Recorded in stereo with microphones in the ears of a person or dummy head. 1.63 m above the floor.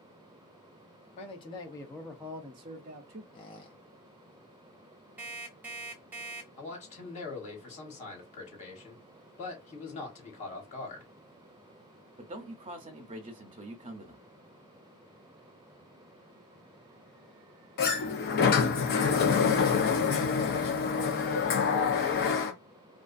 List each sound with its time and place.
1.2 s a man speaking: 35° left (ahead or behind), 0.8 m; by 3.2 s 50° right (ahead or behind), 0.7 m
3.3 s a squeak: 25° left (ahead or behind), 0.6 m
5.2 s an alarm clock: 10° right (ahead or behind), 0.7 m
6.6 s a man speaking: 35° left (ahead or behind), 1.3 m
12.2 s a man speaking: 30° right (ahead or behind), 0.6 m
17.8 s a sliding door: 50° left (ahead or behind), 0.6 m